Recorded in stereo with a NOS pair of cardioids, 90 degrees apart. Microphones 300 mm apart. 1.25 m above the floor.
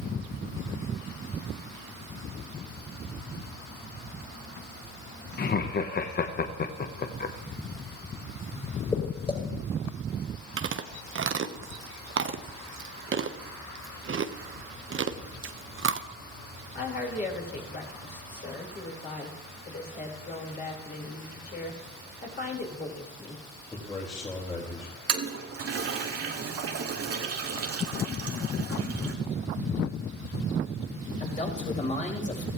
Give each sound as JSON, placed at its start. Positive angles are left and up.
{"t": 5.4, "sound": "laughter", "azimuth_deg": 30, "distance_m": 1.1}
{"t": 8.9, "sound": "footsteps", "azimuth_deg": 20, "distance_m": 6.0}
{"t": 10.6, "sound": "chewing", "azimuth_deg": -45, "distance_m": 1.2}
{"t": 16.8, "sound": "a woman speaking", "azimuth_deg": 30, "distance_m": 4.5}
{"t": 23.7, "sound": "a man speaking", "azimuth_deg": 15, "distance_m": 4.5}
{"t": 25.1, "sound": "a toilet flushing", "azimuth_deg": -50, "distance_m": 2.0}
{"t": 31.2, "sound": "a man speaking", "azimuth_deg": 25, "distance_m": 5.5}